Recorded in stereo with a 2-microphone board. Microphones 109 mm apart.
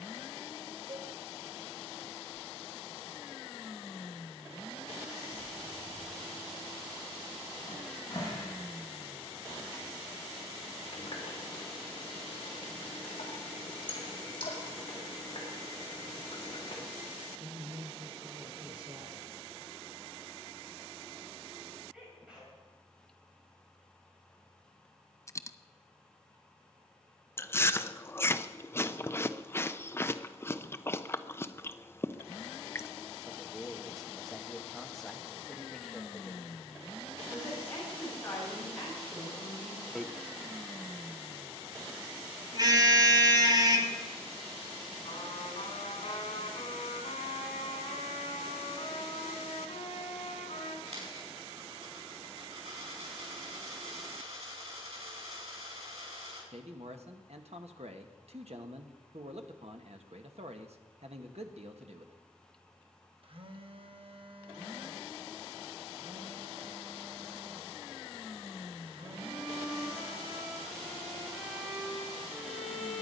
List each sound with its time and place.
0.9 s a cowbell: 45° right (ahead or behind), 1.2 m
2.3 s a sliding door: 10° right (ahead or behind), 1.4 m
5.3 s footsteps: 15° left (ahead or behind), 9 m
7.7 s a cupboard door: 35° left (ahead or behind), 4.5 m
10.9 s a running tap: 50° left (ahead or behind), 4 m
17.4 s a woman speaking: 55° right (ahead or behind), 4.5 m
21.9 s a sneeze: 5° right (ahead or behind), 8 m
25.3 s a dropped coin: 25° left (ahead or behind), 0.5 m
27.4 s chewing: 20° left (ahead or behind), 0.6 m
33.2 s a man speaking: centre (ahead or behind), 1.6 m
37.3 s a woman speaking: 15° left (ahead or behind), 9.5 m
40.0 s hammering: centre (ahead or behind), 0.8 m
42.5 s a car horn: 35° right (ahead or behind), 2 m
45.0 s a trumpet: 75° left (ahead or behind), 3 m
50.9 s a dropped coin: 65° right (ahead or behind), 6 m
56.5 s a man speaking: 70° right (ahead or behind), 1.4 m
63.2 s a phone buzzing: 50° right (ahead or behind), 1.1 m
69.2 s a violin: centre (ahead or behind), 3.5 m